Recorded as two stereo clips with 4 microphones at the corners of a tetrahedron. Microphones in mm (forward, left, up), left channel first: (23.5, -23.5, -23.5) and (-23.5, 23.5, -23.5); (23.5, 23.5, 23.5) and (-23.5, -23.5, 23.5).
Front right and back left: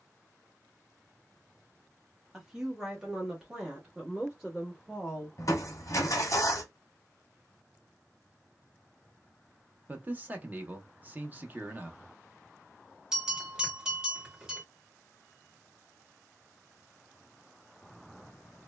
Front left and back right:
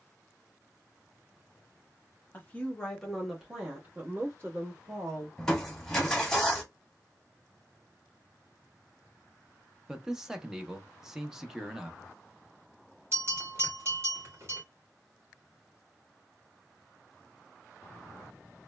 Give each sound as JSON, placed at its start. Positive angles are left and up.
{"t": 2.3, "sound": "a woman speaking", "azimuth_deg": 60, "distance_m": 1.0}
{"t": 5.4, "sound": "crushing", "azimuth_deg": -40, "distance_m": 1.0}
{"t": 9.9, "sound": "a man speaking", "azimuth_deg": 155, "distance_m": 0.6}
{"t": 13.1, "sound": "a bell", "azimuth_deg": -150, "distance_m": 1.4}